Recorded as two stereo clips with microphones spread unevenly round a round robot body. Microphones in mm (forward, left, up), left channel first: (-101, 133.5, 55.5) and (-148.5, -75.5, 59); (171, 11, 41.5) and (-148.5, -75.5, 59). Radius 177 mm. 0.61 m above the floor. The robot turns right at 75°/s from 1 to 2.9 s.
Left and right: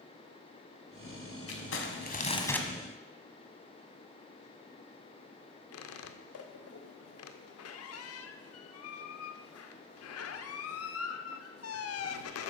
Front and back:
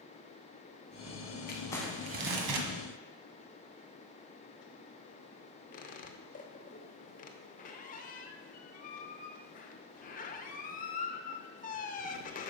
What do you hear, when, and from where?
1.5 s crumpling: 80° left, 1.5 m; by 2.7 s 170° left, 1.5 m
5.7 s a squeak: 85° left, 0.7 m